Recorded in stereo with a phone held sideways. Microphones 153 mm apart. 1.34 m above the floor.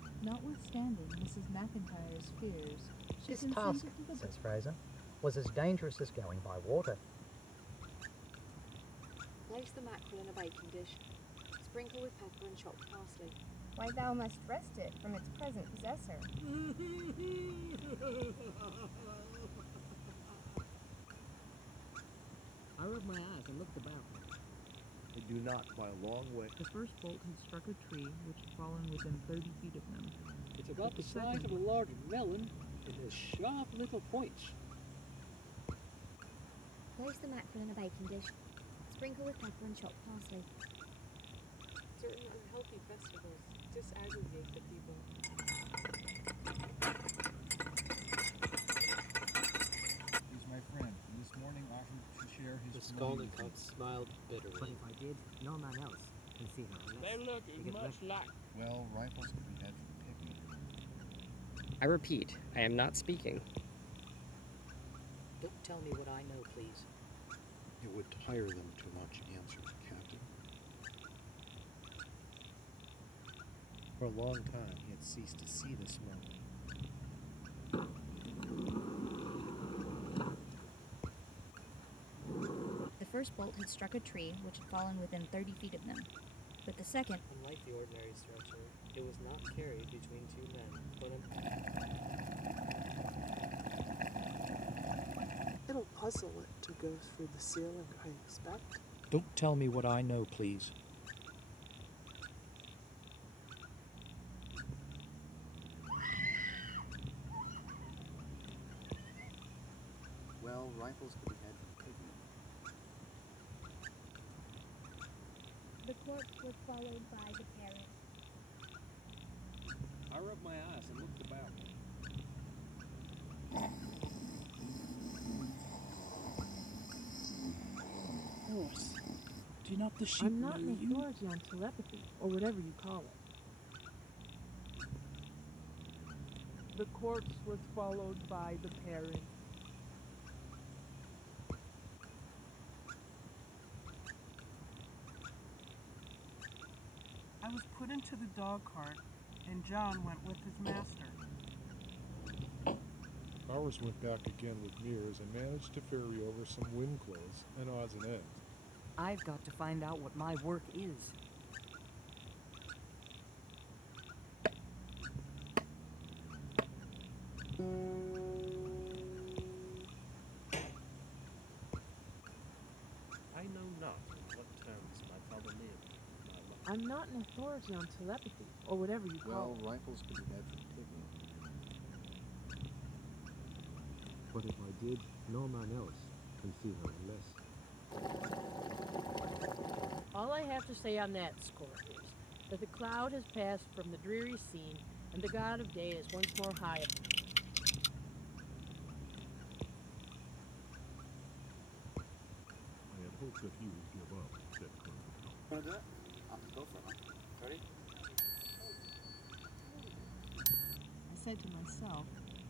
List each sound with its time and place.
0.2 s a woman speaking: 35° left (ahead or behind)
3.3 s a man speaking: 5° left (ahead or behind)
9.5 s a woman speaking: centre (ahead or behind)
13.8 s a woman speaking: 15° right (ahead or behind)
16.4 s laughter: 40° right (ahead or behind)
22.8 s a man speaking: 40° left (ahead or behind)
25.1 s a man speaking: 85° right
26.6 s a woman speaking: 10° left (ahead or behind)
30.6 s a man speaking: 70° right (ahead or behind)
37.0 s a woman speaking: 80° right
42.0 s a woman speaking: 80° left
45.2 s cutlery clinking: 15° left (ahead or behind)
50.3 s a man speaking: 75° left (ahead or behind)
52.7 s a man speaking: 40° right (ahead or behind)
54.6 s a man speaking: 15° right (ahead or behind)
57.0 s a woman speaking: 45° left (ahead or behind)
58.5 s a man speaking: 70° right (ahead or behind)
61.8 s a man speaking: 80° left
65.4 s a woman speaking: 75° left (ahead or behind)
67.8 s a man speaking: 85° left
74.0 s a man speaking: 65° left (ahead or behind)
77.7 s a sliding door: 35° left (ahead or behind)
83.0 s a woman speaking: 70° left (ahead or behind)
87.3 s a man speaking: 60° left (ahead or behind)
91.3 s boiling: 70° right (ahead or behind)
95.7 s a woman speaking: 25° left (ahead or behind)
99.1 s a woman speaking: 55° left (ahead or behind)
105.9 s a scream: 65° right (ahead or behind)
110.4 s a man speaking: 25° left (ahead or behind)
115.8 s a woman speaking: 80° left
120.1 s a man speaking: 65° right (ahead or behind)
123.5 s snoring: 60° left (ahead or behind)
128.4 s a woman speaking: 65° right (ahead or behind)
130.2 s a woman speaking: 25° right (ahead or behind)
136.7 s a woman speaking: 5° left (ahead or behind)
147.4 s a woman speaking: 15° left (ahead or behind)
150.7 s a drawer: 65° left (ahead or behind)
153.5 s a man speaking: 50° right (ahead or behind)
159.0 s a man speaking: 10° right (ahead or behind)
164.4 s chopping: 65° right (ahead or behind)
167.6 s a guitar: 20° left (ahead or behind)
170.5 s a gunshot: 50° left (ahead or behind)
173.3 s a man speaking: 75° right (ahead or behind)
176.7 s a woman speaking: 25° right (ahead or behind)
179.2 s a man speaking: 40° right (ahead or behind)
184.3 s a man speaking: 35° right (ahead or behind)
187.9 s boiling: 30° left (ahead or behind)
190.1 s a woman speaking: 10° right (ahead or behind)
195.9 s a crack: 50° left (ahead or behind)
202.9 s a man speaking: 10° left (ahead or behind)
205.5 s a bicycle bell: 25° right (ahead or behind)
211.1 s a woman speaking: 45° left (ahead or behind)